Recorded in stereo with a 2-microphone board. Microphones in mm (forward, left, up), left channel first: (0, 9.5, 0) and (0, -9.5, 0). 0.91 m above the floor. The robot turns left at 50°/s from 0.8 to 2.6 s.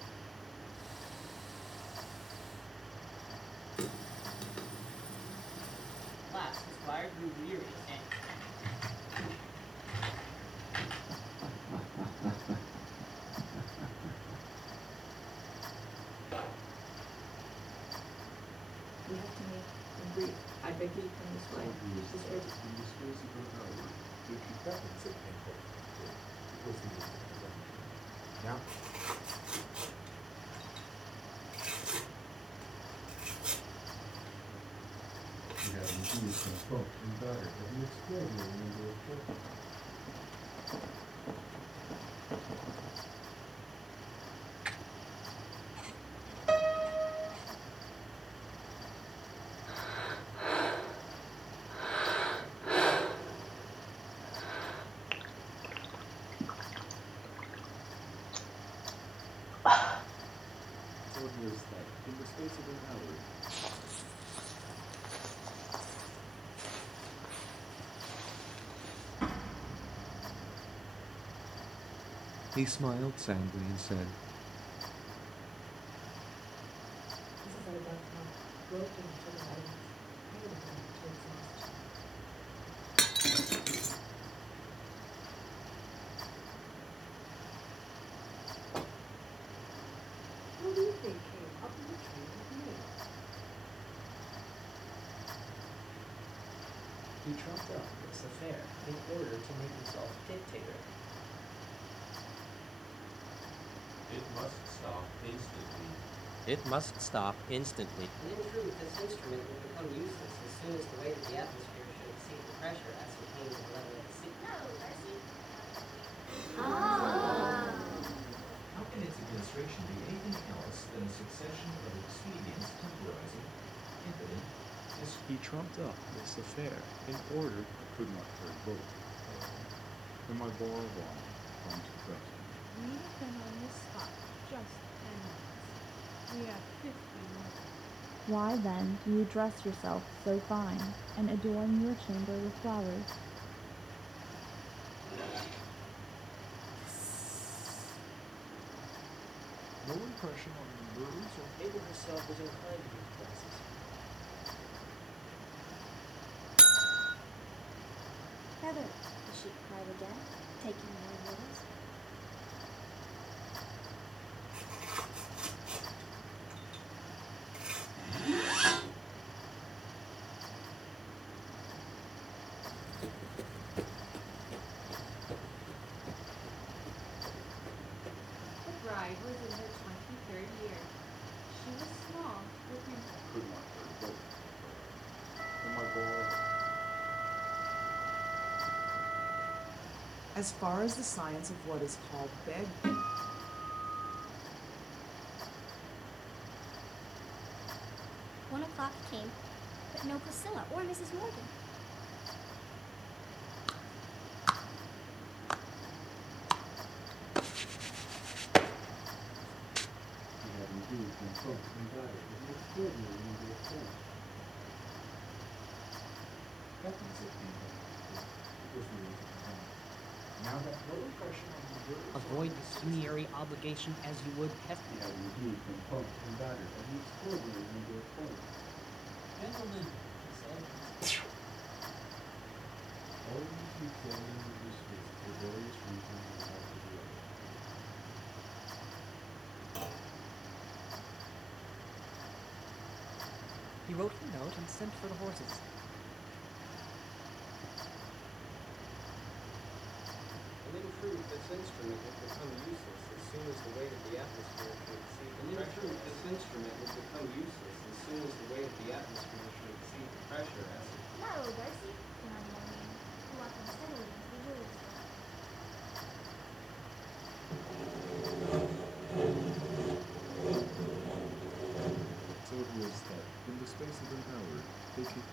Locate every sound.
3.8 s a running tap: 65° left (ahead or behind), 2 m
6.2 s a man speaking: 75° left (ahead or behind), 5.5 m
8.1 s typing on a keyboard: 85° left, 6 m
11.1 s laughter: 60° right (ahead or behind), 2.5 m
16.3 s knocking: 70° left (ahead or behind), 1.0 m
19.1 s a woman speaking: 85° left, 7.5 m
21.5 s a man speaking: 80° left, 7 m
24.6 s a man speaking: 45° left (ahead or behind), 2 m
28.7 s tearing paper: 75° right (ahead or behind), 4 m
35.6 s a man speaking: 75° left (ahead or behind), 7 m
39.3 s a rattle: 45° left (ahead or behind), 1.4 m
44.6 s a squeak: 85° right, 5 m
46.5 s a piano: 25° right (ahead or behind), 0.7 m
49.7 s breathing: 80° left, 5.5 m
55.1 s a gasp: 70° left (ahead or behind), 1.2 m
61.1 s a man speaking: 75° left (ahead or behind), 2.0 m
63.5 s footsteps: 10° right (ahead or behind), 1.2 m; by 69.1 s 60° left (ahead or behind), 4.5 m
69.2 s an explosion: 35° left (ahead or behind), 1.7 m
72.5 s a man speaking: 60° right (ahead or behind), 0.7 m
77.4 s a woman speaking: 75° right (ahead or behind), 4.5 m
83.0 s breaking glass: 30° left (ahead or behind), 1.5 m
88.7 s a door slam: 45° left (ahead or behind), 1.7 m
90.6 s a woman speaking: 80° right, 3.5 m
97.2 s a man speaking: 60° left (ahead or behind), 5 m
104.1 s a man speaking: 65° left (ahead or behind), 6 m
106.5 s a man speaking: 55° left (ahead or behind), 0.5 m
108.2 s a man speaking: 55° left (ahead or behind), 5.5 m
114.4 s a woman speaking: 80° left, 5.5 m
116.3 s a gasp: 65° right (ahead or behind), 1.4 m
118.7 s a man speaking: 85° left, 5 m
125.3 s a man speaking: 50° right (ahead or behind), 0.7 m
127.8 s a man speaking: 20° right (ahead or behind), 1.1 m
132.7 s a woman speaking: 50° left (ahead or behind), 1.0 m
138.3 s a woman speaking: 55° right (ahead or behind), 0.6 m
145.0 s a drawer: 80° left, 7 m
146.8 s a hiss: 45° right (ahead or behind), 4 m
149.8 s a man speaking: 15° left (ahead or behind), 0.9 m
151.6 s a man speaking: 55° right (ahead or behind), 3.5 m
156.6 s a buzzer: 60° right (ahead or behind), 0.6 m
158.6 s a woman speaking: 75° left (ahead or behind), 1.6 m
164.5 s tearing paper: 80° right, 4.5 m
168.0 s a zipper: 40° right (ahead or behind), 4.5 m
172.7 s running footsteps: 20° left (ahead or behind), 0.9 m; by 178.4 s 45° right (ahead or behind), 3.5 m
178.7 s a woman speaking: 75° left (ahead or behind), 2 m
183.1 s a man speaking: 60° left (ahead or behind), 5 m
185.3 s a flute: 45° right (ahead or behind), 4 m
190.3 s a woman speaking: centre (ahead or behind), 1.4 m
192.8 s a guitar: 80° left, 7.5 m
198.5 s a woman speaking: 15° right (ahead or behind), 1.0 m
203.7 s a clap: 20° left (ahead or behind), 0.6 m
210.4 s a man speaking: 75° left (ahead or behind), 7.5 m
216.8 s a man speaking: 80° left, 8.5 m
220.8 s a man speaking: 50° left (ahead or behind), 3.5 m
222.1 s a man speaking: 45° left (ahead or behind), 0.6 m
224.9 s a man speaking: 70° left (ahead or behind), 7.5 m
229.4 s a man speaking: 35° left (ahead or behind), 4.5 m
231.0 s a gunshot: 10° left (ahead or behind), 3.5 m
233.2 s a man speaking: 80° left, 8.5 m
239.8 s a clunk: 20° right (ahead or behind), 1.4 m
243.9 s a man speaking: 45° right (ahead or behind), 0.7 m
250.6 s a man speaking: 35° right (ahead or behind), 4 m
255.4 s a man speaking: 75° left (ahead or behind), 9 m
261.1 s a woman speaking: 65° left (ahead or behind), 1.5 m
267.5 s sawing: 10° left (ahead or behind), 3 m
272.4 s a man speaking: 10° right (ahead or behind), 1.2 m